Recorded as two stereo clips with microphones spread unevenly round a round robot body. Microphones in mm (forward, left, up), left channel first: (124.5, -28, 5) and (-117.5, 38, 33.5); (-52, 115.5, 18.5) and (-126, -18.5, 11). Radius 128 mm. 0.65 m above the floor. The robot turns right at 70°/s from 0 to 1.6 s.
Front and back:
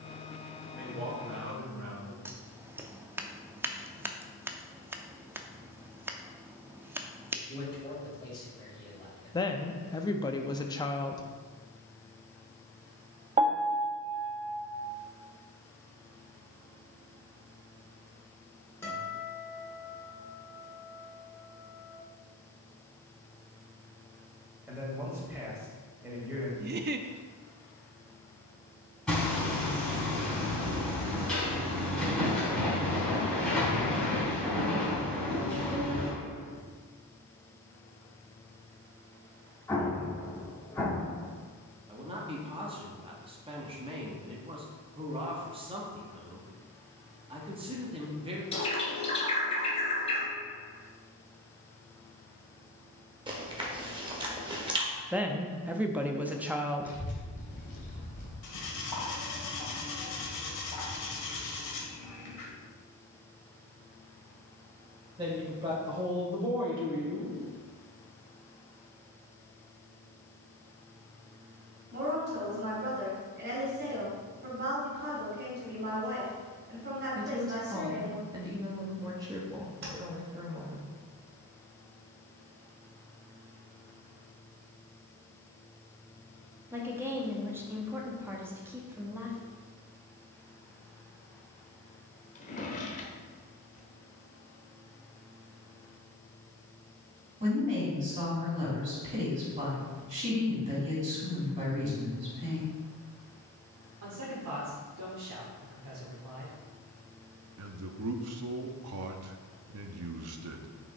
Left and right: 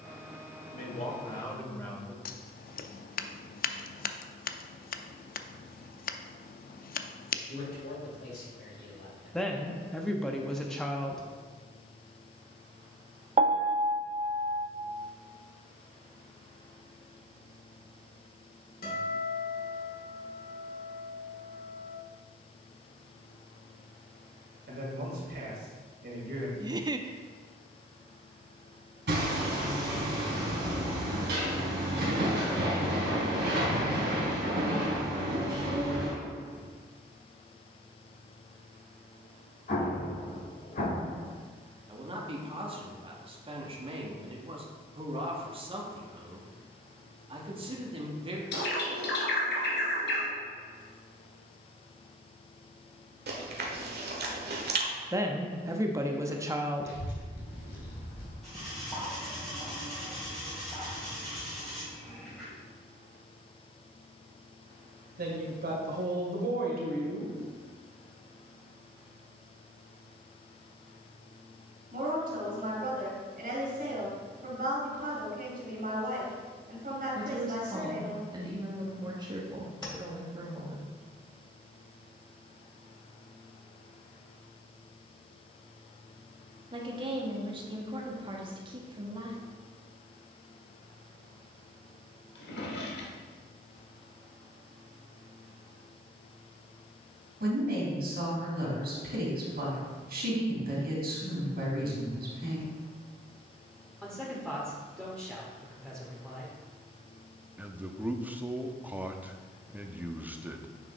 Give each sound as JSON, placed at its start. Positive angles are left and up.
{"t": 0.7, "sound": "a man speaking", "azimuth_deg": 75, "distance_m": 2.5}
{"t": 2.2, "sound": "scissors", "azimuth_deg": 80, "distance_m": 0.5}
{"t": 7.5, "sound": "a man speaking", "azimuth_deg": 60, "distance_m": 3.0}
{"t": 9.3, "sound": "a woman speaking", "azimuth_deg": -25, "distance_m": 0.5}
{"t": 13.4, "sound": "a piano", "azimuth_deg": -135, "distance_m": 0.9}
{"t": 18.8, "sound": "a guitar", "azimuth_deg": 60, "distance_m": 2.5}
{"t": 24.7, "sound": "a man speaking", "azimuth_deg": -115, "distance_m": 3.0}
{"t": 26.6, "sound": "a giggle", "azimuth_deg": -160, "distance_m": 0.5}
{"t": 29.1, "sound": "hammering", "azimuth_deg": -105, "distance_m": 3.0}
{"t": 39.7, "sound": "an explosion", "azimuth_deg": 60, "distance_m": 1.8}
{"t": 41.9, "sound": "a man speaking", "azimuth_deg": -130, "distance_m": 1.2}
{"t": 48.5, "sound": "a bird", "azimuth_deg": 55, "distance_m": 2.0}
{"t": 53.3, "sound": "chewing", "azimuth_deg": -120, "distance_m": 1.3}
{"t": 55.1, "sound": "a woman speaking", "azimuth_deg": -105, "distance_m": 0.6}
{"t": 56.9, "sound": "a child speaking", "azimuth_deg": 45, "distance_m": 3.0}
{"t": 58.4, "sound": "cutlery clinking", "azimuth_deg": -25, "distance_m": 1.9}
{"t": 65.2, "sound": "a woman speaking", "azimuth_deg": -120, "distance_m": 2.5}
{"t": 71.9, "sound": "a woman speaking", "azimuth_deg": -145, "distance_m": 3.0}
{"t": 77.2, "sound": "a woman speaking", "azimuth_deg": -120, "distance_m": 1.1}
{"t": 79.8, "sound": "tapping", "azimuth_deg": 125, "distance_m": 3.0}
{"t": 86.7, "sound": "a woman speaking", "azimuth_deg": -110, "distance_m": 1.2}
{"t": 92.3, "sound": "a drawer", "azimuth_deg": 45, "distance_m": 1.1}
{"t": 97.4, "sound": "a woman speaking", "azimuth_deg": -130, "distance_m": 3.5}
{"t": 104.0, "sound": "a man speaking", "azimuth_deg": 145, "distance_m": 1.6}
{"t": 107.6, "sound": "a man speaking", "azimuth_deg": 165, "distance_m": 0.8}